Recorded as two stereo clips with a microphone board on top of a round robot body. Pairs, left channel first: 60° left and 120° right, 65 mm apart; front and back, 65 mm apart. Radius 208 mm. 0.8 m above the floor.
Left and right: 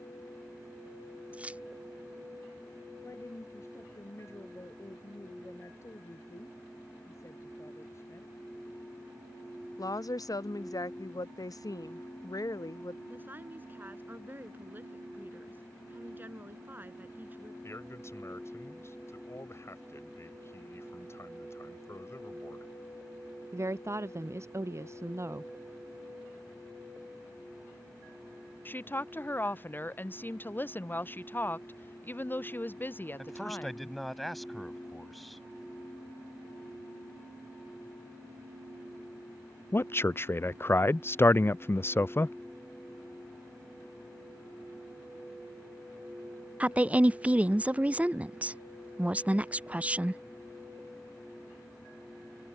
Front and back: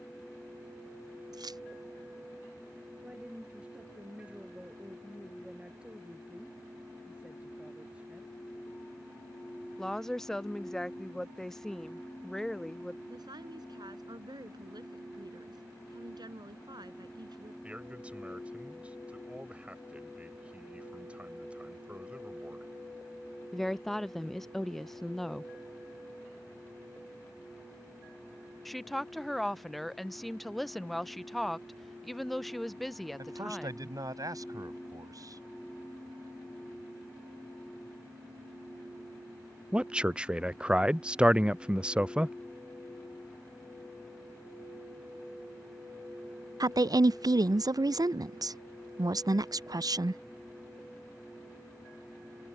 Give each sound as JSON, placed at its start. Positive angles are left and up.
{"t": 1.3, "sound": "keys jangling", "azimuth_deg": 170}
{"t": 3.0, "sound": "a woman speaking", "azimuth_deg": 105}
{"t": 9.8, "sound": "a woman speaking", "azimuth_deg": 85}
{"t": 13.1, "sound": "a woman speaking", "azimuth_deg": 180}
{"t": 17.6, "sound": "a man speaking", "azimuth_deg": 110}
{"t": 23.5, "sound": "a woman speaking", "azimuth_deg": -85}
{"t": 28.6, "sound": "a woman speaking", "azimuth_deg": 90}
{"t": 33.2, "sound": "a man speaking", "azimuth_deg": 150}
{"t": 39.7, "sound": "a man speaking", "azimuth_deg": 110}
{"t": 46.6, "sound": "a woman speaking", "azimuth_deg": 170}